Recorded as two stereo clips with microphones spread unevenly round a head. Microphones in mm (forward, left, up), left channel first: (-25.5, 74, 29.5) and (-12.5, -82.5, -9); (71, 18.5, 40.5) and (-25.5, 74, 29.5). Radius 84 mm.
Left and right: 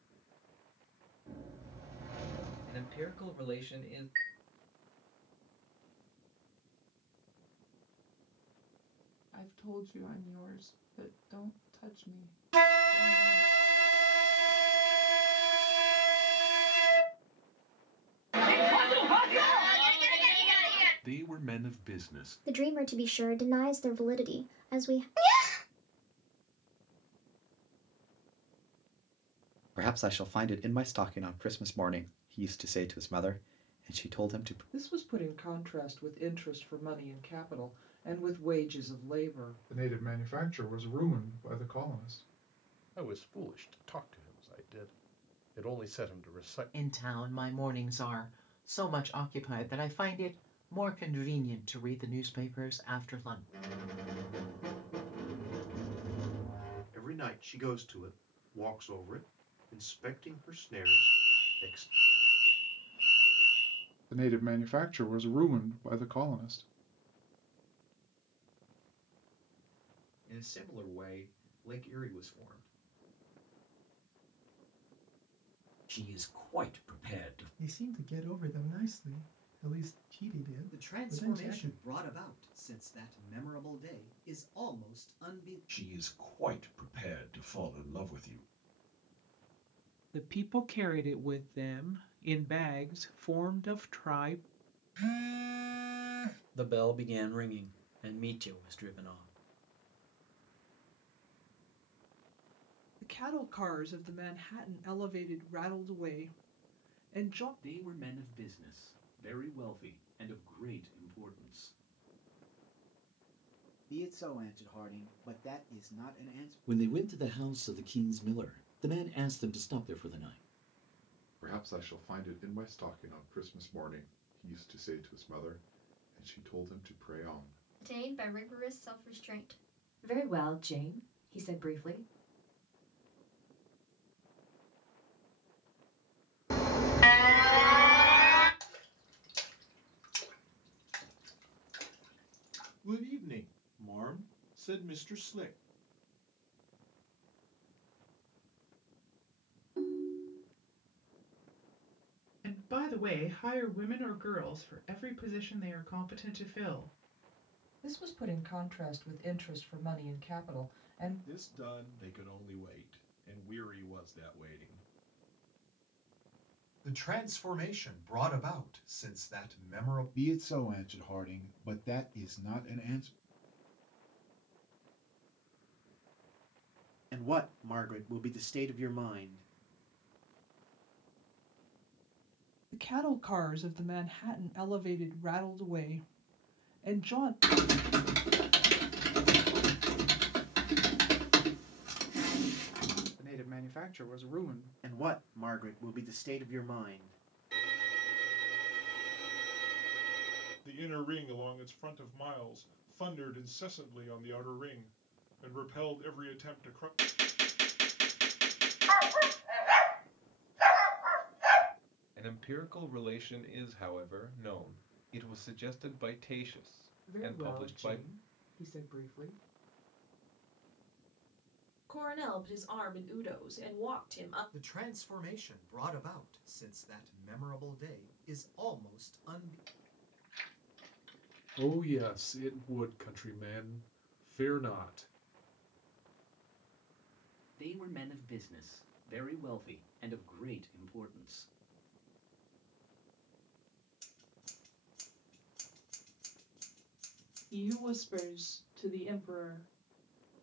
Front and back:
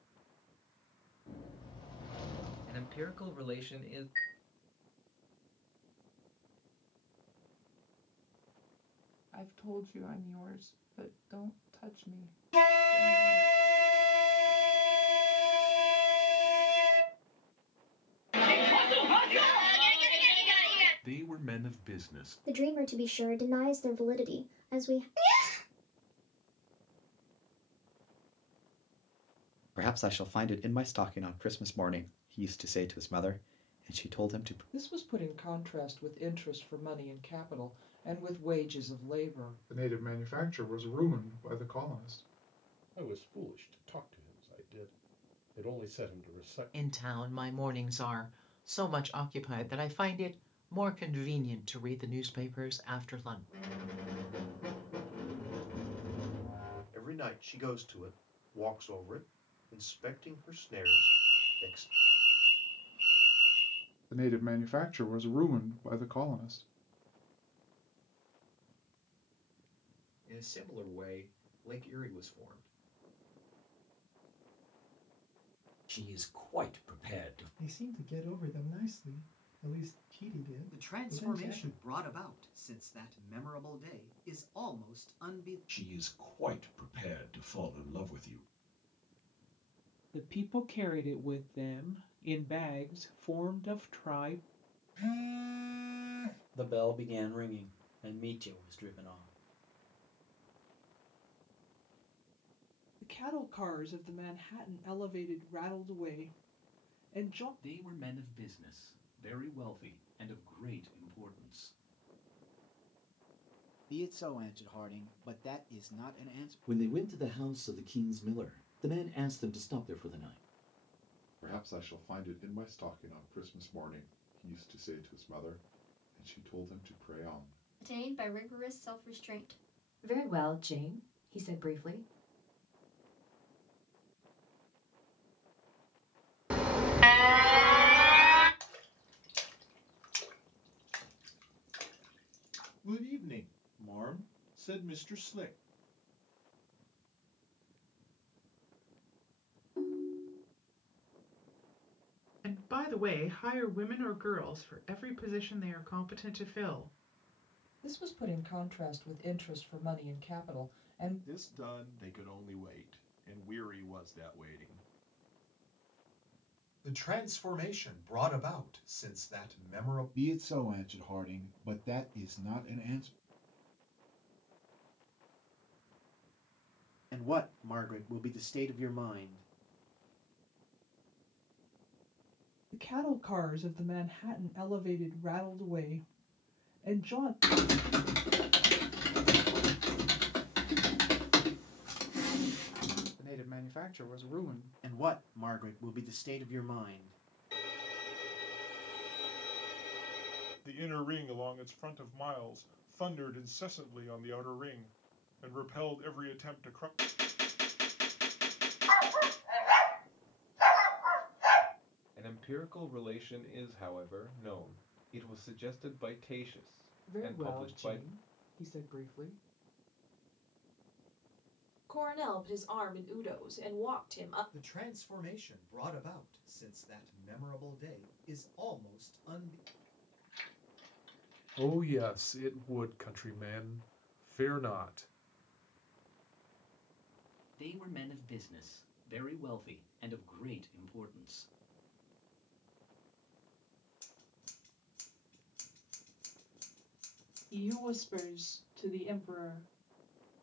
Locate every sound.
1.3 s a whoosh: 5° right, 0.7 m
2.7 s a man speaking: 45° left, 2 m
4.2 s a chime: 60° right, 1.0 m
9.3 s a woman speaking: 40° left, 1.5 m
12.5 s a flute: 75° right, 0.6 m
18.3 s a shout: 15° right, 1.1 m
21.0 s a man speaking: 55° left, 0.6 m
22.5 s a woman speaking: 165° right, 0.6 m
25.2 s a gasp: 170° left, 0.8 m
29.8 s a man speaking: 20° right, 0.5 m
34.7 s a woman speaking: 5° right, 1.2 m
39.7 s a man speaking: 20° left, 1.8 m
43.0 s a man speaking: 170° left, 0.7 m
46.7 s a woman speaking: 60° left, 0.6 m
53.5 s a squeak: 30° left, 1.0 m
56.9 s a man speaking: 10° left, 2 m
60.9 s a fire alarm: 165° left, 1.0 m
64.1 s a man speaking: 30° right, 0.6 m
70.3 s a man speaking: 10° left, 2 m
75.9 s a man speaking: 15° left, 1.8 m
77.6 s a man speaking: 65° right, 1.5 m
80.7 s a man speaking: 45° left, 1.7 m
85.7 s a man speaking: 10° right, 1.8 m
90.1 s a woman speaking: 60° right, 0.5 m
95.0 s a phone buzzing: 95° right, 0.7 m
96.5 s a man speaking: 85° right, 0.9 m
103.0 s a woman speaking: 60° right, 0.9 m
107.6 s a man speaking: 5° right, 1.4 m
113.9 s a man speaking: 20° left, 0.6 m
116.7 s a man speaking: 110° right, 0.6 m
121.4 s a man speaking: 55° right, 0.8 m
127.8 s a woman speaking: 5° left, 2.5 m
130.0 s a woman speaking: 10° left, 2 m
136.5 s an alarm: 70° left, 0.5 m
138.6 s a splash: 40° left, 1.2 m
142.8 s a man speaking: 40° right, 1.2 m
149.8 s a ringtone: 40° right, 0.8 m
152.4 s a woman speaking: 45° left, 1.9 m
157.8 s a woman speaking: straight ahead, 2.5 m
161.2 s a man speaking: 40° left, 2.0 m
166.8 s a man speaking: straight ahead, 2.5 m
170.2 s a man speaking: 120° left, 0.6 m
177.1 s a man speaking: 30° right, 0.7 m
182.7 s a woman speaking: 150° right, 0.7 m
187.4 s typing on a keyboard: 5° right, 1.1 m
193.2 s a man speaking: 10° left, 0.9 m
194.8 s a man speaking: straight ahead, 1.1 m
197.5 s a violin: 10° left, 2.0 m
200.7 s a man speaking: 40° left, 1.2 m
207.0 s a gunshot: 55° right, 0.6 m
208.9 s a dog barking: 5° left, 2.5 m
212.2 s a man speaking: 110° right, 0.7 m
217.1 s a woman speaking: 25° left, 1.2 m
221.9 s a woman speaking: 15° left, 2 m
224.5 s a man speaking: 75° right, 1.4 m
229.7 s chewing: 10° right, 1.4 m
231.6 s a man speaking: 45° left, 1.0 m
237.6 s a man speaking: 5° right, 1.2 m
244.0 s scissors: 30° left, 1.0 m
247.5 s a woman speaking: straight ahead, 2 m